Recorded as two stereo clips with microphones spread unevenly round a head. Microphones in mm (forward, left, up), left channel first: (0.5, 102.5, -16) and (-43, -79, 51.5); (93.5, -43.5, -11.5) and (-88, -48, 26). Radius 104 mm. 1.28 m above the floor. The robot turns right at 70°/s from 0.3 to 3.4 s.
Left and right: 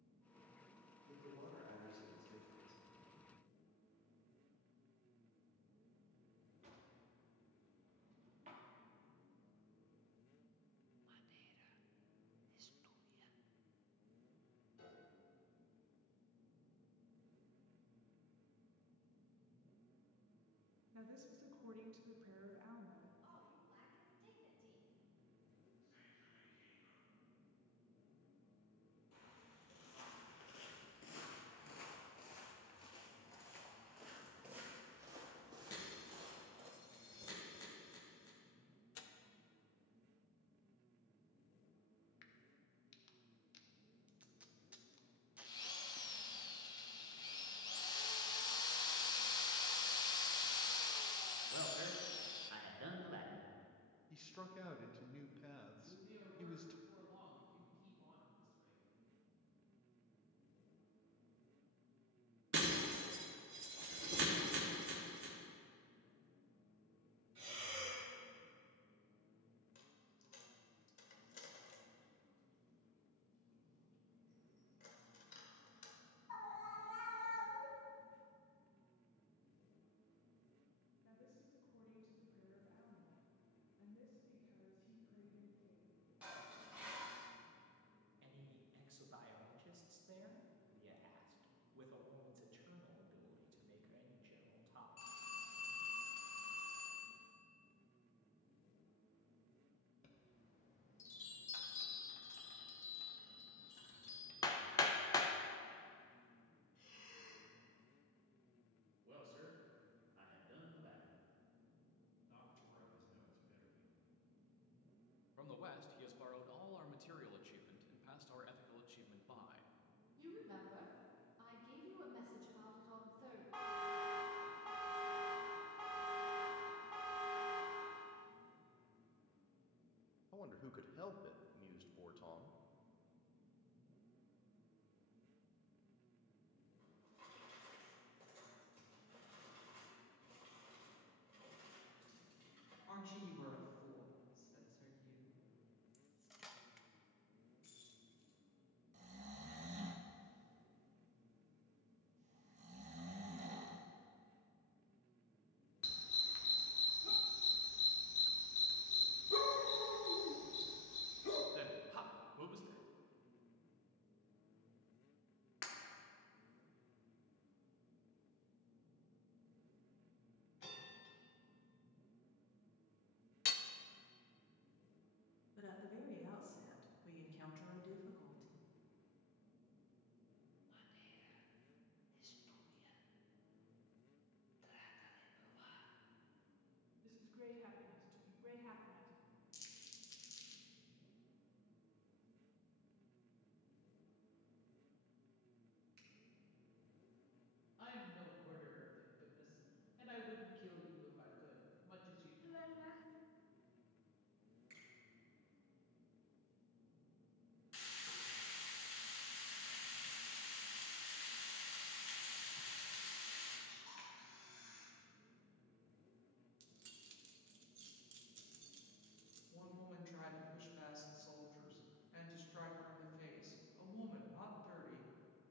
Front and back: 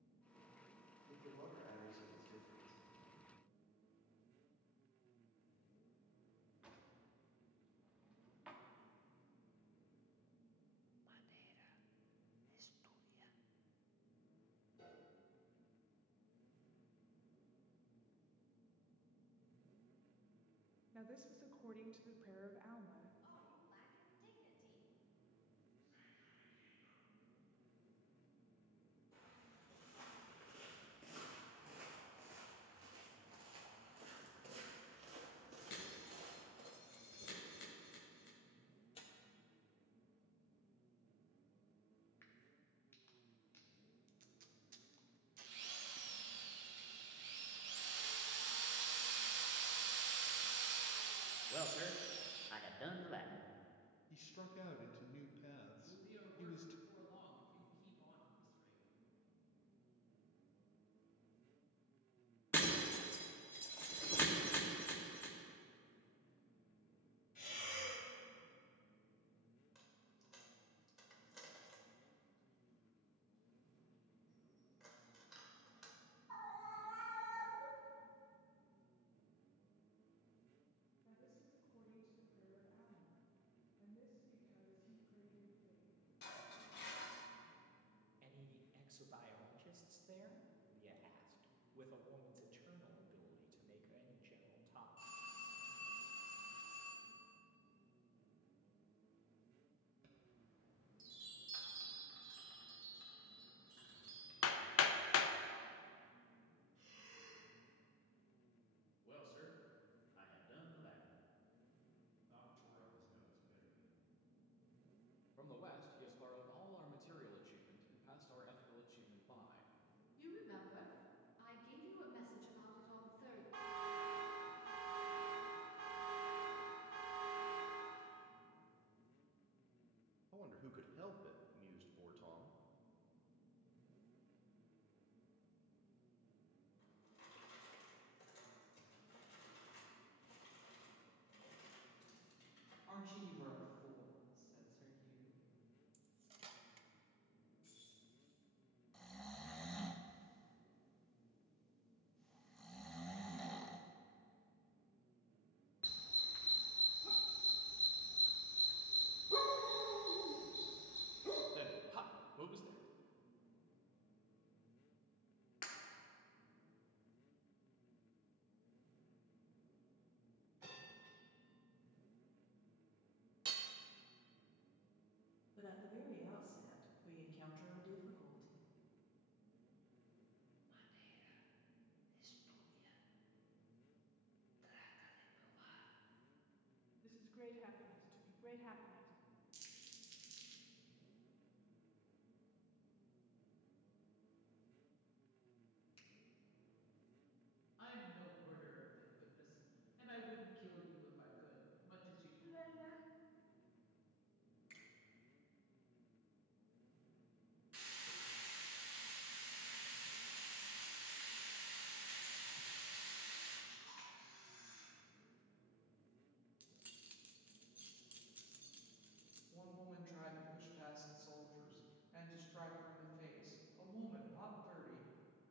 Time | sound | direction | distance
1.1 | a man speaking | 100° right | 3 m
6.6 | a drawer | 105° right | 1.0 m
11.1 | whispering | 100° right | 0.5 m
14.8 | a piano | 75° left | 2.5 m
20.9 | a woman speaking | 95° right | 1.0 m
23.2 | a woman speaking | 40° right | 2 m
25.8 | whispering | 95° left | 3 m
29.1 | footsteps | 80° left | 2.5 m
35.7 | breaking glass | 10° right | 1.5 m
39.0 | tearing paper | 65° left | 0.7 m
42.2 | a crack | 90° left | 0.7 m
44.1 | tape being pulled | 150° left | 0.6 m
45.5 | a drill | 140° left | 0.6 m
51.5 | a man speaking | 80° right | 1.2 m
54.1 | a man speaking | 10° left | 0.7 m
55.8 | a woman speaking | 45° right | 3 m
62.5 | breaking glass | 80° right | 1.6 m
67.3 | breathing | 45° right | 3 m
69.8 | a dropped coin | 125° left | 1.0 m
76.3 | a scream | 85° left | 3.5 m
81.0 | a woman speaking | 75° left | 1.2 m
86.2 | dishes clattering | 30° right | 1.0 m
88.2 | a man speaking | 130° right | 1.3 m
95.0 | a phone ringing | 70° left | 1.8 m
100.0 | a chime | 125° left | 1.1 m
104.4 | hammering | straight ahead | 0.5 m
106.8 | breathing | 130° left | 2.5 m
109.0 | a man speaking | 55° right | 1.5 m
112.3 | a man speaking | 120° left | 3.5 m
115.4 | a man speaking | 80° left | 0.8 m
120.2 | a woman speaking | 25° right | 1.5 m
123.5 | a buzzer | straight behind | 1.8 m
130.3 | a man speaking | 120° left | 0.7 m
136.8 | a drawer | 25° right | 3 m
142.9 | a woman speaking | 90° left | 3 m
145.9 | cutlery clinking | 165° right | 0.5 m
147.6 | keys jangling | 70° left | 1.1 m
148.9 | snoring | 95° right | 0.6 m
155.8 | a dog barking | 90° left | 1.1 m
161.5 | a man speaking | 110° right | 0.9 m
165.6 | breaking glass | 40° left | 1.0 m
170.6 | a bell | 110° left | 3 m
173.4 | hammering | 110° left | 0.5 m
175.6 | a woman speaking | 65° left | 1.8 m
180.7 | whispering | 135° left | 2.5 m
187.0 | a woman speaking | 80° right | 1.7 m
189.5 | crumpling | 135° left | 0.9 m
196.0 | a finger snap | 60° right | 1.9 m
197.8 | a woman speaking | 25° left | 1.9 m
202.4 | a child speaking | 90° left | 0.8 m
204.7 | a finger snap | 55° right | 2.5 m
207.7 | frying | 105° left | 3 m
213.7 | a camera shutter | 50° left | 3 m
216.6 | keys jangling | 100° right | 0.7 m
219.5 | a woman speaking | 85° left | 2 m